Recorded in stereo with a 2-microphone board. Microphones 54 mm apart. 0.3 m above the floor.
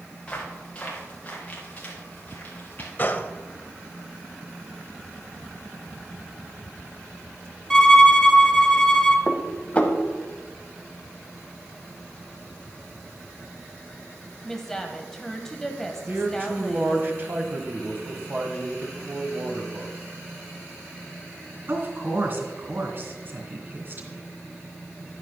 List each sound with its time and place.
0.2 s footsteps: 15° left (ahead or behind), 4 m; by 2.9 s 30° left (ahead or behind), 5.5 m
3.0 s a gunshot: 35° left (ahead or behind), 0.6 m
7.7 s a violin: 10° left (ahead or behind), 0.7 m
9.3 s dishes clattering: 25° left (ahead or behind), 1.1 m
14.4 s a woman speaking: 5° left (ahead or behind), 1.3 m
16.1 s a man speaking: 40° right (ahead or behind), 1.5 m
21.7 s a woman speaking: 45° right (ahead or behind), 3 m